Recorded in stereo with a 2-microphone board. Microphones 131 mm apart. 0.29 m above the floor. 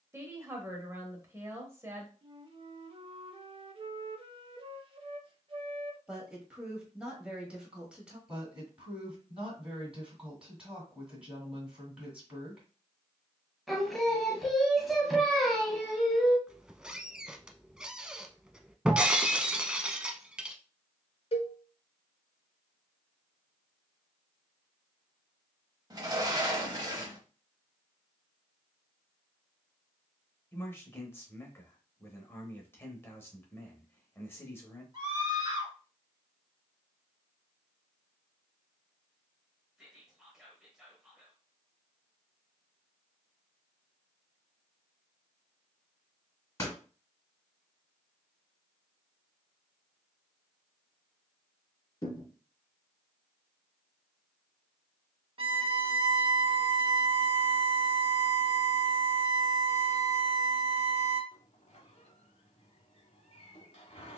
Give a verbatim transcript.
Sadie hovered around the pale, sad. But it proved not very difficult to talk. But it proved not very difficult to talk with a gentleman from Pittsburgh. I'm gonna be so proud of you. He marched against Mecca with an army of ten thousand men, and the cities were in.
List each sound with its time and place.
0.1 s a woman speaking: 20° right (ahead or behind), 0.9 m
2.2 s a flute: 45° right (ahead or behind), 0.5 m
6.1 s a woman speaking: 5° right (ahead or behind), 1.6 m
8.3 s a woman speaking: 10° right (ahead or behind), 2 m
13.7 s singing: centre (ahead or behind), 1.0 m
16.5 s a squeak: 5° right (ahead or behind), 0.5 m
18.9 s breaking glass: 10° right (ahead or behind), 0.5 m
21.3 s a cowbell: 45° left (ahead or behind), 0.6 m
25.9 s a sliding door: 30° right (ahead or behind), 0.8 m
30.5 s a man speaking: 15° left (ahead or behind), 0.9 m
34.9 s a scream: 30° right (ahead or behind), 2 m
39.8 s whispering: 5° right (ahead or behind), 1.0 m
46.6 s a door slam: 25° left (ahead or behind), 2 m
52.0 s a thud: 30° left (ahead or behind), 1.9 m
55.4 s a violin: 45° right (ahead or behind), 0.6 m
61.3 s a sliding door: 50° left (ahead or behind), 0.8 m